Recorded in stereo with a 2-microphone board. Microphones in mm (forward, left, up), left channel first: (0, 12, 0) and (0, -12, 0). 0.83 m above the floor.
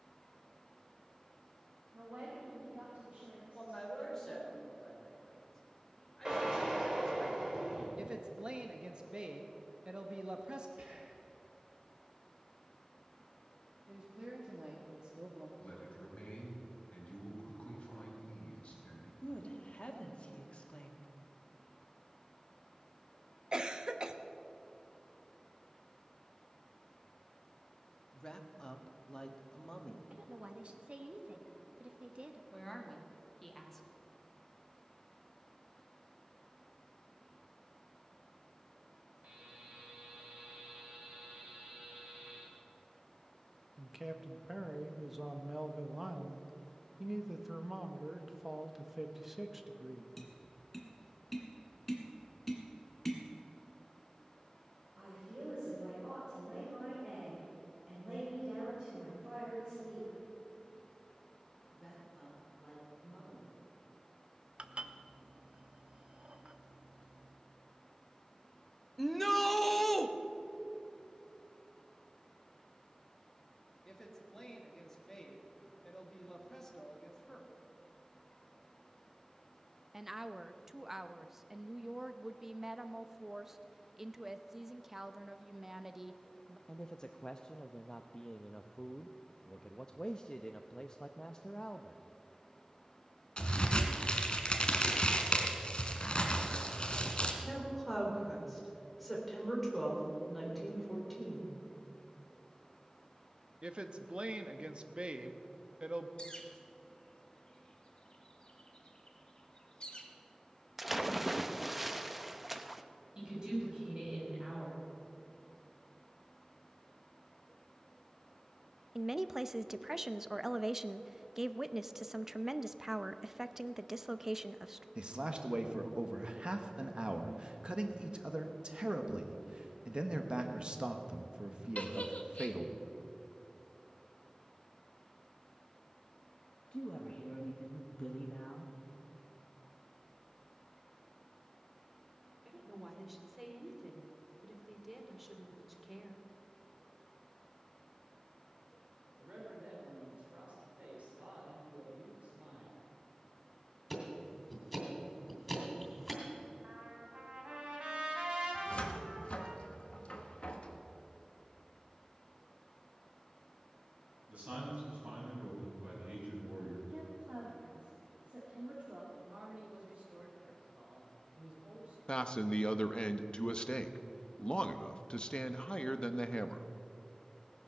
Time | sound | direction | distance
1.9 | a woman speaking | 75° right (ahead or behind) | 3.5 m
3.5 | a man speaking | 15° left (ahead or behind) | 4 m
6.2 | a drill | 30° right (ahead or behind) | 4 m
8.0 | a woman speaking | 40° right (ahead or behind) | 0.9 m
10.8 | whispering | 70° right (ahead or behind) | 1.6 m
13.9 | a man speaking | 40° right (ahead or behind) | 1.5 m
15.6 | a man speaking | 50° left (ahead or behind) | 4.5 m
19.2 | a woman speaking | 55° left (ahead or behind) | 1.7 m
23.5 | a cough | 35° right (ahead or behind) | 1.0 m
28.1 | a woman speaking | 30° left (ahead or behind) | 1.1 m
30.1 | a woman speaking | 50° right (ahead or behind) | 1.3 m
32.5 | a woman speaking | 10° left (ahead or behind) | 1.7 m
39.2 | a buzzer | 80° right | 5.5 m
43.8 | a man speaking | 10° right (ahead or behind) | 1.1 m
50.2 | tapping | 5° left (ahead or behind) | 1.9 m
55.0 | a woman speaking | 35° right (ahead or behind) | 4.5 m
61.7 | a woman speaking | 5° left (ahead or behind) | 3.5 m
64.6 | dishes clattering | 50° right (ahead or behind) | 0.8 m
69.0 | a shout | 5° left (ahead or behind) | 1.0 m
73.8 | a woman speaking | 15° left (ahead or behind) | 1.6 m
79.9 | a woman speaking | 10° right (ahead or behind) | 0.6 m
86.7 | a man speaking | 30° left (ahead or behind) | 0.5 m
93.4 | a crack | 40° left (ahead or behind) | 1.5 m
97.4 | a woman speaking | centre (ahead or behind) | 3.5 m
103.6 | a woman speaking | 45° right (ahead or behind) | 0.9 m
106.2 | a bird | 40° left (ahead or behind) | 1.7 m
110.8 | a splash | 5° right (ahead or behind) | 0.7 m
113.2 | a woman speaking | 30° right (ahead or behind) | 6.5 m
119.0 | a woman speaking | 15° right (ahead or behind) | 0.5 m
125.0 | a man speaking | 40° right (ahead or behind) | 1.2 m
131.8 | a giggle | 70° left (ahead or behind) | 1.1 m
136.7 | a man speaking | 35° left (ahead or behind) | 1.2 m
142.4 | a woman speaking | 5° right (ahead or behind) | 2.0 m
149.2 | a man speaking | 70° right (ahead or behind) | 3.5 m
153.9 | ticking | 5° left (ahead or behind) | 3 m
156.6 | a trumpet | 50° right (ahead or behind) | 2.5 m
158.6 | a cupboard door | 50° left (ahead or behind) | 1.3 m
164.3 | a man speaking | 70° right (ahead or behind) | 5.5 m
166.9 | a woman speaking | 70° right (ahead or behind) | 2.5 m
169.3 | a man speaking | 50° right (ahead or behind) | 4 m
172.1 | a man speaking | 40° left (ahead or behind) | 0.7 m